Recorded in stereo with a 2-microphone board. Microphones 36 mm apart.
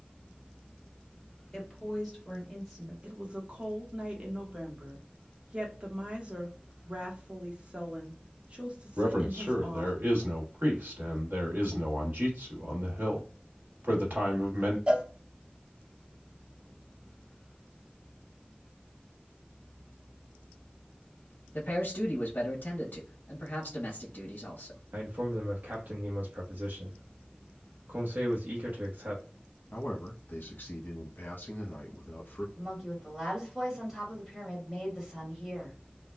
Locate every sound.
1.5 s a woman speaking: 5° left (ahead or behind), 1.8 m
3.0 s a woman speaking: 35° right (ahead or behind), 1.0 m
9.0 s a man speaking: 60° right (ahead or behind), 1.6 m
14.9 s a cowbell: 20° right (ahead or behind), 0.5 m
21.5 s a man speaking: 50° left (ahead or behind), 1.1 m
24.9 s a man speaking: 55° right (ahead or behind), 0.9 m
29.7 s a man speaking: 65° left (ahead or behind), 0.9 m
32.6 s a woman speaking: 10° right (ahead or behind), 1.8 m